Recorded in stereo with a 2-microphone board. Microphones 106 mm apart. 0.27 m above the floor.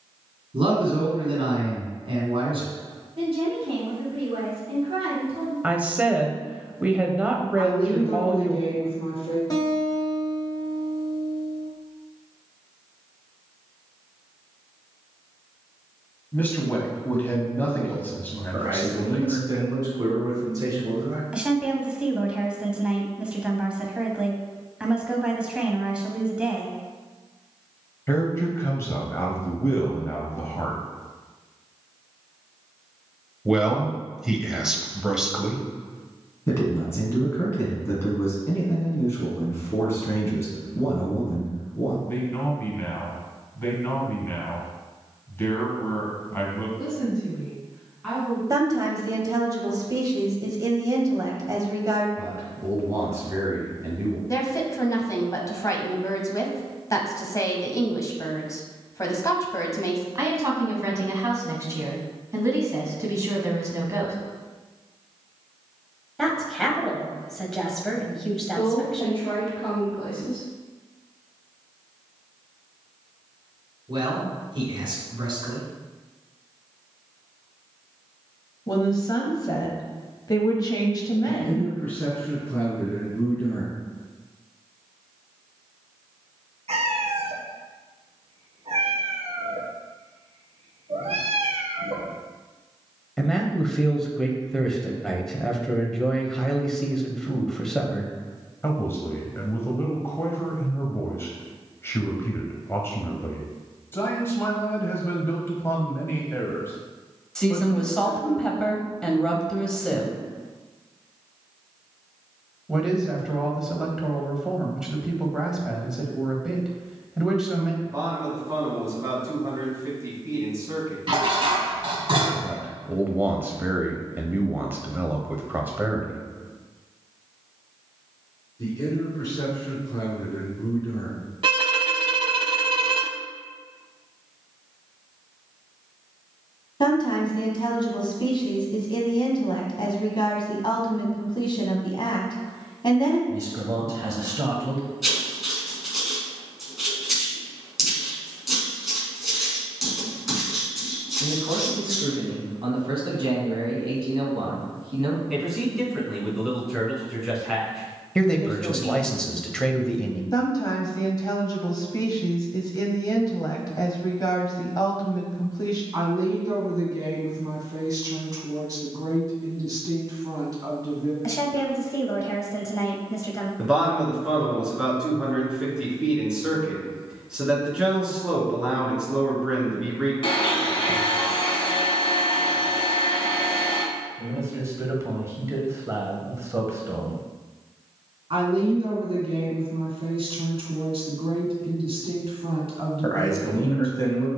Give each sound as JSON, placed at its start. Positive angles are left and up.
{"t": 0.5, "sound": "a man speaking", "side_deg": -60, "distance_m": 3.0}
{"t": 3.2, "sound": "a woman speaking", "side_deg": -55, "distance_m": 2.5}
{"t": 5.6, "sound": "a woman speaking", "side_deg": -15, "distance_m": 1.0}
{"t": 7.6, "sound": "a woman speaking", "side_deg": 60, "distance_m": 1.9}
{"t": 9.5, "sound": "a guitar", "side_deg": 35, "distance_m": 1.7}
{"t": 16.3, "sound": "a man speaking", "side_deg": 20, "distance_m": 1.7}
{"t": 18.5, "sound": "a man speaking", "side_deg": -35, "distance_m": 3.0}
{"t": 21.3, "sound": "a woman speaking", "side_deg": -10, "distance_m": 1.4}
{"t": 28.1, "sound": "a man speaking", "side_deg": 25, "distance_m": 1.7}
{"t": 33.5, "sound": "a man speaking", "side_deg": -5, "distance_m": 1.2}
{"t": 36.5, "sound": "a man speaking", "side_deg": 25, "distance_m": 2.0}
{"t": 42.1, "sound": "a man speaking", "side_deg": 20, "distance_m": 2.0}
{"t": 46.8, "sound": "a woman speaking", "side_deg": 5, "distance_m": 3.0}
{"t": 48.5, "sound": "a woman speaking", "side_deg": -35, "distance_m": 1.4}
{"t": 52.2, "sound": "a man speaking", "side_deg": -30, "distance_m": 1.6}
{"t": 54.3, "sound": "a woman speaking", "side_deg": 35, "distance_m": 1.3}
{"t": 60.1, "sound": "a woman speaking", "side_deg": -30, "distance_m": 1.8}
{"t": 66.2, "sound": "a woman speaking", "side_deg": 5, "distance_m": 1.8}
{"t": 68.5, "sound": "a woman speaking", "side_deg": 40, "distance_m": 3.0}
{"t": 73.9, "sound": "a man speaking", "side_deg": -50, "distance_m": 2.5}
{"t": 78.7, "sound": "a woman speaking", "side_deg": 40, "distance_m": 1.1}
{"t": 81.2, "sound": "a man speaking", "side_deg": 20, "distance_m": 3.5}
{"t": 86.7, "sound": "a cat meowing", "side_deg": -85, "distance_m": 1.5}
{"t": 93.2, "sound": "a man speaking", "side_deg": 5, "distance_m": 1.0}
{"t": 98.6, "sound": "a man speaking", "side_deg": 25, "distance_m": 1.0}
{"t": 103.9, "sound": "a man speaking", "side_deg": 25, "distance_m": 1.2}
{"t": 107.3, "sound": "a woman speaking", "side_deg": 10, "distance_m": 1.0}
{"t": 112.7, "sound": "a man speaking", "side_deg": -5, "distance_m": 1.5}
{"t": 117.8, "sound": "a man speaking", "side_deg": -30, "distance_m": 2.5}
{"t": 121.1, "sound": "dishes clattering", "side_deg": -55, "distance_m": 1.4}
{"t": 122.4, "sound": "a man speaking", "side_deg": -20, "distance_m": 1.0}
{"t": 128.6, "sound": "a man speaking", "side_deg": 35, "distance_m": 3.0}
{"t": 131.4, "sound": "a violin", "side_deg": -55, "distance_m": 0.5}
{"t": 136.8, "sound": "a woman speaking", "side_deg": 50, "distance_m": 1.5}
{"t": 143.3, "sound": "a man speaking", "side_deg": -35, "distance_m": 1.1}
{"t": 145.0, "sound": "writing", "side_deg": 0, "distance_m": 3.0}
{"t": 151.2, "sound": "a man speaking", "side_deg": -55, "distance_m": 2.0}
{"t": 155.3, "sound": "a man speaking", "side_deg": 0, "distance_m": 3.0}
{"t": 158.2, "sound": "a man speaking", "side_deg": 10, "distance_m": 0.9}
{"t": 160.3, "sound": "a woman speaking", "side_deg": 40, "distance_m": 1.4}
{"t": 165.9, "sound": "a woman speaking", "side_deg": -35, "distance_m": 2.5}
{"t": 171.2, "sound": "a woman speaking", "side_deg": 35, "distance_m": 1.3}
{"t": 173.6, "sound": "a man speaking", "side_deg": -5, "distance_m": 3.0}
{"t": 180.2, "sound": "a blender", "side_deg": 55, "distance_m": 1.5}
{"t": 184.2, "sound": "a man speaking", "side_deg": -30, "distance_m": 1.3}
{"t": 188.3, "sound": "a woman speaking", "side_deg": -60, "distance_m": 2.5}
{"t": 193.0, "sound": "a man speaking", "side_deg": 35, "distance_m": 1.5}